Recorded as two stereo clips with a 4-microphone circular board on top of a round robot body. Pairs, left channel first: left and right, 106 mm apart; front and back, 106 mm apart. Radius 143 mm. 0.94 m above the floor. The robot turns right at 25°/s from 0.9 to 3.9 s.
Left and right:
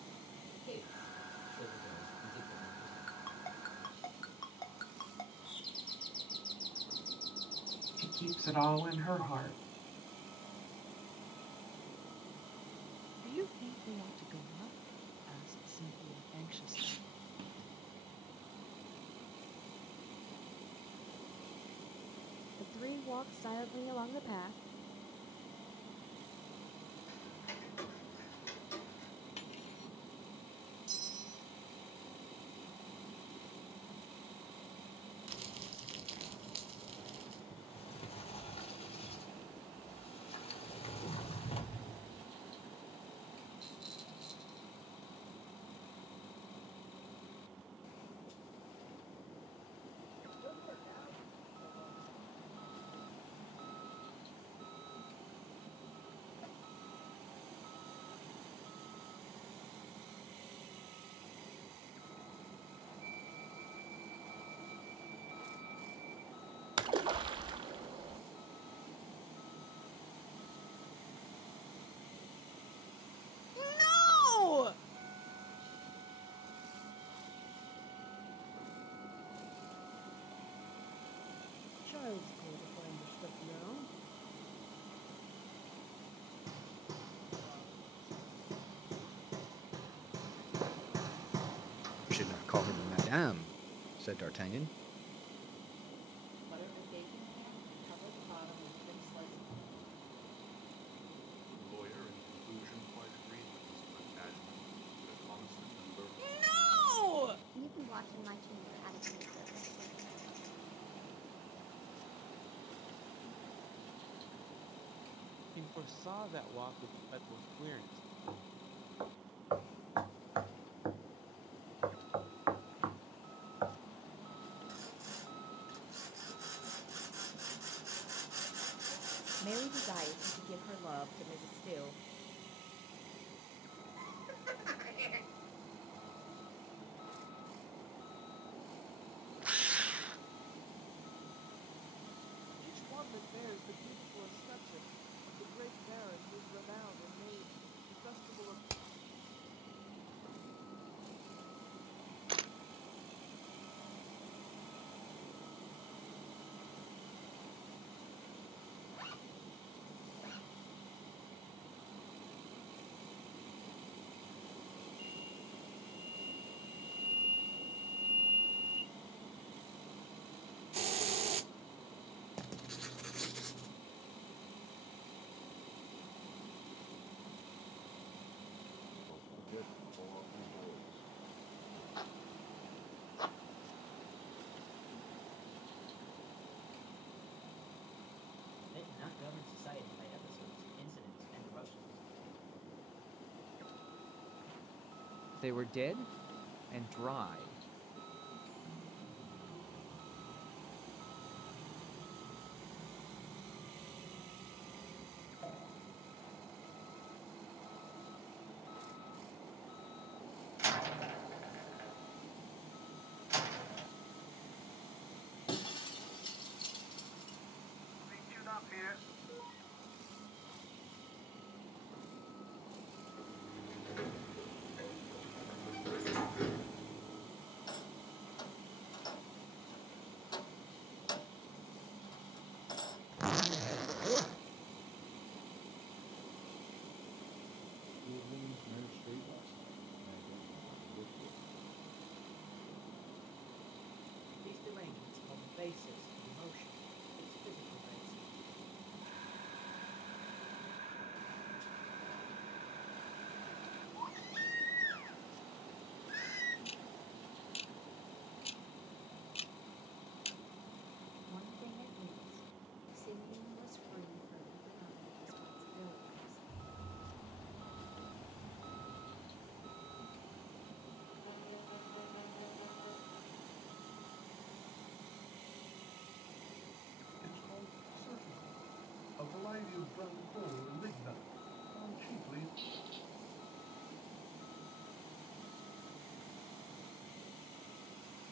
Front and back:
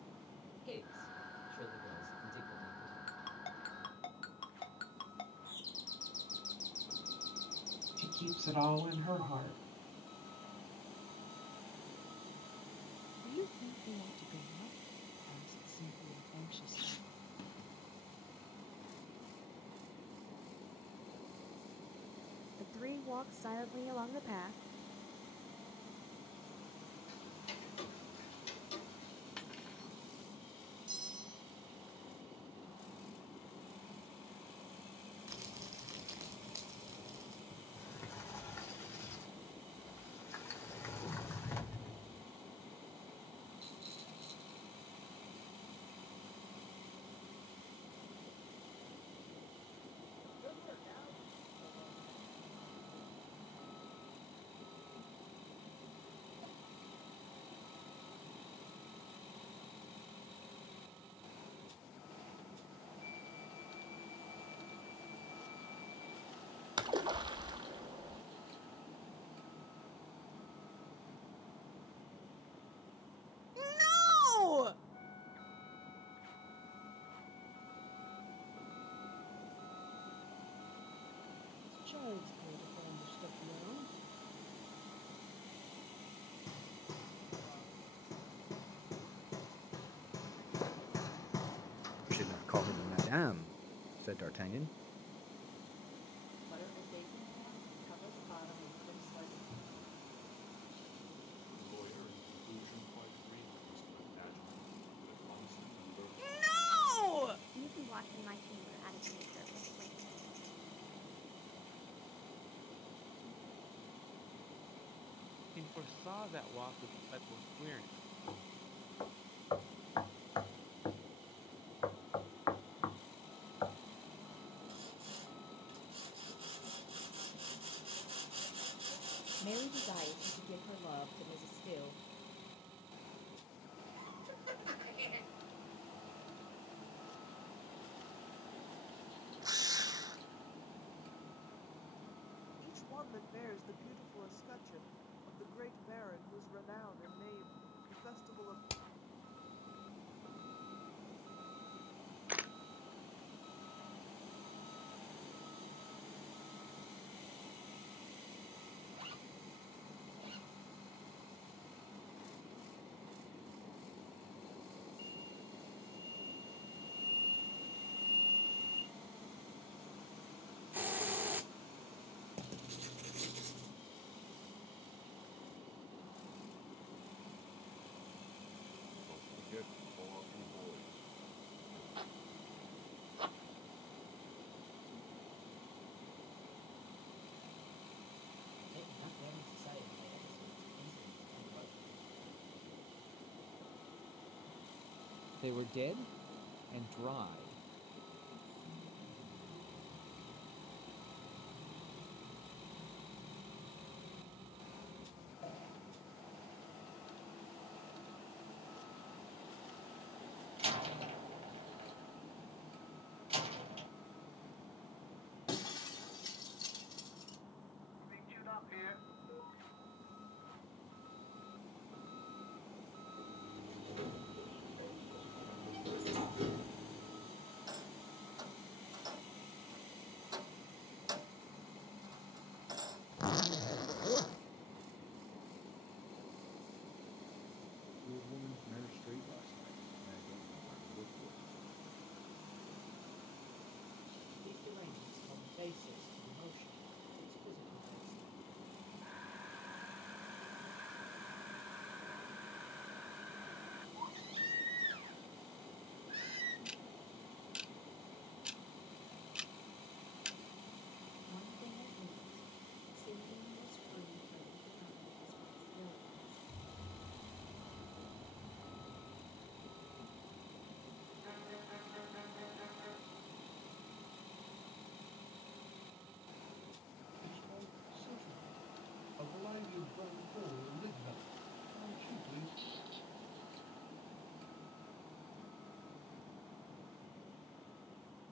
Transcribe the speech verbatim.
She keeps it all in her heart. Do you think we ought to go up? Asked Cynthia anxiously. The three walked silently along the path. Child's play to find your stuff around. You shouldn't have called her Madame, said D'Artagnan. Butter a baking pan and cover the bottom with thin sliced. The lawyer, in conclusion, quite agreed with Miss Plantagenet that Conniston and Lurk... No! You can watch in my chamber how to behave perfectly. He foresaw that walk with the utmost clearness. Mary desired him to give her love to Missus Steele. Each one that bears the beautiful escutcheon of the great baron who is renowned and made the festival of... Don't forget to call off your boys. They cannot govern society by episodes, incidents, and eruptions. They were dead and dry. Up here. The old woman's ran it straight last night, and I don't know where to look for her. These derangements are the basis of emotion, its physical basis. One thing at least, Simeon was free from economic responsibilities. It's called surgical, a variety of brown coal or lignite, found chiefly in...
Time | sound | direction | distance
0.7 | a man speaking | 90° left | 5.5 m
3.1 | a ringtone | 15° left | 2.5 m
5.5 | a doorbell | 60° left | 3.5 m
8.0 | a woman speaking | 160° left | 6 m
13.2 | a woman speaking | 10° right | 0.9 m
16.7 | a squeak | 50° right | 0.8 m
22.6 | a woman speaking | 130° left | 1.1 m
27.1 | ticking | 25° left | 2.5 m
29.4 | cutlery clinking | 85° left | 1.1 m
30.9 | a bell | 135° right | 2.5 m
35.3 | crumpling | 115° right | 2.5 m
37.5 | a sliding door | 65° left | 2 m
43.6 | a rattle | 175° right | 4 m
50.4 | a man speaking | 50° left | 3.5 m
56.4 | a snare drum | 155° left | 4.5 m
63.0 | a flute | 30° right | 2.5 m
66.8 | a splash | 130° right | 1.0 m
73.6 | a shout | 135° left | 0.7 m
74.9 | a flute | 40° right | 3.5 m
81.6 | a woman speaking | 160° left | 1.1 m
86.5 | hammering | 45° right | 0.7 m
92.1 | a man speaking | straight behind | 0.7 m
96.5 | a woman speaking | 50° right | 3 m
99.5 | a cupboard door | 150° right | 6 m
101.6 | a man speaking | 10° right | 4 m
106.2 | a shout | 90° right | 1.4 m
107.5 | a woman speaking | 115° right | 0.8 m
108.9 | scissors | 175° left | 6.5 m
115.5 | a man speaking | 110° right | 0.8 m
118.3 | knocking | 45° right | 1.4 m
124.7 | sawing | 150° right | 7 m
129.4 | a woman speaking | 10° right | 1.2 m
134.0 | laughter | 145° right | 5.5 m
139.4 | a drill | 160° right | 1.1 m
142.6 | a woman speaking | 55° right | 1.3 m
148.7 | hammering | 25° right | 2 m
152.3 | a camera shutter | 105° right | 0.7 m
158.9 | a zipper | 155° left | 5.5 m
165.0 | an explosion | 55° left | 3 m
170.7 | a hiss | 105° right | 1.4 m
172.4 | writing | 175° left | 1.2 m
179.1 | a man speaking | 115° left | 1.9 m
181.9 | a zipper | 140° left | 0.9 m
188.7 | a man speaking | 170° left | 5 m
195.4 | a man speaking | 170° right | 0.5 m
198.4 | a chime | 160° left | 6.5 m
205.4 | a pop | 20° left | 3.5 m
210.6 | a door slam | 155° right | 4 m
215.5 | breaking glass | 50° left | 4 m
218.0 | a man speaking | 5° left | 3 m
223.2 | a sliding door | 165° left | 6 m
227.7 | a rattle | 135° left | 1.2 m
233.1 | a zipper | 5° left | 0.7 m
238.1 | a man speaking | 100° right | 2 m
244.4 | a man speaking | 155° right | 4.5 m
249.0 | breathing | 105° right | 0.8 m
254.0 | a baby crying | 155° left | 3.5 m
256.6 | ticking | 100° left | 1.0 m
261.3 | a woman speaking | 35° right | 3.5 m
266.5 | an explosion | straight behind | 6.5 m
271.2 | a violin | 115° left | 1.5 m
277.2 | a man speaking | 160° left | 6 m
282.6 | a squeak | 135° right | 3.5 m